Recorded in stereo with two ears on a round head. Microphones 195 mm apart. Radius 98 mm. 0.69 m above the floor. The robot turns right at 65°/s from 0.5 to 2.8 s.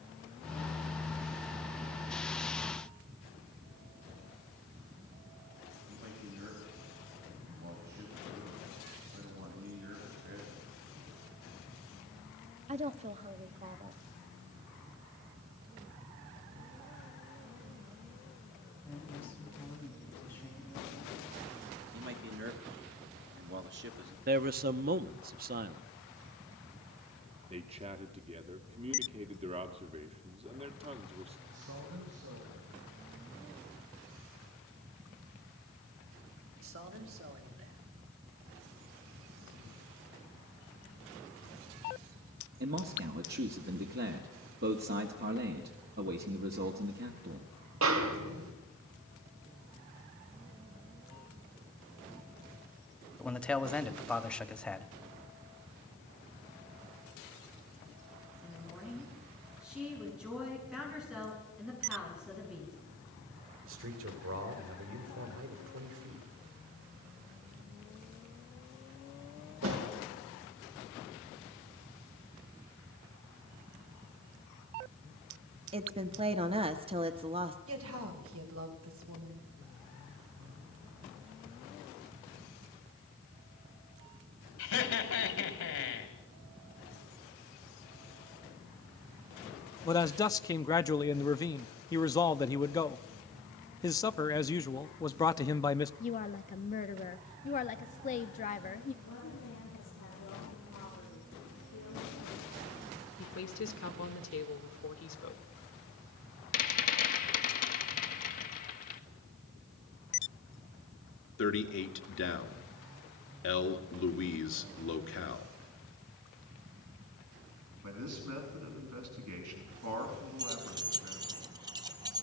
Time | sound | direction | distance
5.9 | a man speaking | 45° right (ahead or behind) | 4 m
12.7 | a woman speaking | 30° right (ahead or behind) | 0.8 m
18.8 | a woman speaking | 10° left (ahead or behind) | 5 m
21.9 | a man speaking | 55° right (ahead or behind) | 1.7 m
24.3 | a man speaking | 45° right (ahead or behind) | 0.7 m
27.5 | a man speaking | 30° right (ahead or behind) | 1.2 m
31.5 | a man speaking | 80° right | 3.5 m
36.6 | a man speaking | 70° right (ahead or behind) | 3 m
42.6 | a man speaking | 50° right (ahead or behind) | 1.4 m
47.8 | a snare drum | 65° right (ahead or behind) | 2.5 m
53.2 | a man speaking | 5° left (ahead or behind) | 1.3 m
58.4 | a woman speaking | 5° right (ahead or behind) | 7.5 m
63.7 | a man speaking | 70° right (ahead or behind) | 3.5 m
69.6 | a door slam | 65° right (ahead or behind) | 6.5 m
75.7 | a woman speaking | 25° right (ahead or behind) | 0.9 m
77.7 | a woman speaking | 65° right (ahead or behind) | 4 m
84.6 | laughter | 75° left (ahead or behind) | 3 m
89.8 | a man speaking | 15° left (ahead or behind) | 0.5 m
96.0 | a woman speaking | 35° left (ahead or behind) | 0.7 m
99.0 | a woman speaking | 85° left | 9.5 m
103.2 | a woman speaking | 65° left (ahead or behind) | 2 m
106.5 | a rattle | 40° left (ahead or behind) | 1.4 m
111.4 | a man speaking | 60° left (ahead or behind) | 1.8 m
117.8 | a man speaking | 75° right (ahead or behind) | 6.5 m
120.4 | keys jangling | 20° right (ahead or behind) | 0.8 m